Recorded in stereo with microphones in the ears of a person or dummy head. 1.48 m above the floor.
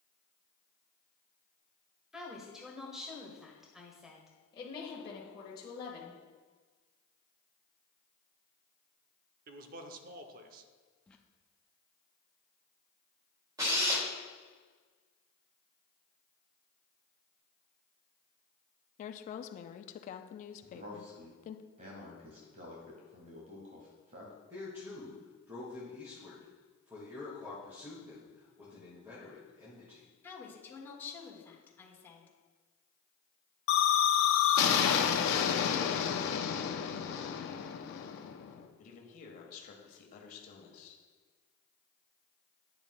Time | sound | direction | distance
2.1 | a woman speaking | 5° right (ahead or behind) | 1.2 m
4.5 | a woman speaking | 30° left (ahead or behind) | 1.3 m
9.5 | a man speaking | 50° right (ahead or behind) | 0.6 m
11.1 | a squeak | 10° left (ahead or behind) | 0.6 m
13.6 | a drill | 20° right (ahead or behind) | 2 m
19.0 | a woman speaking | 45° left (ahead or behind) | 0.5 m
20.6 | a man speaking | 45° right (ahead or behind) | 1.7 m
24.5 | a man speaking | 10° right (ahead or behind) | 1.7 m
30.2 | a woman speaking | 15° left (ahead or behind) | 1.6 m
33.7 | an explosion | 65° left (ahead or behind) | 0.8 m
38.8 | a man speaking | 45° left (ahead or behind) | 1.2 m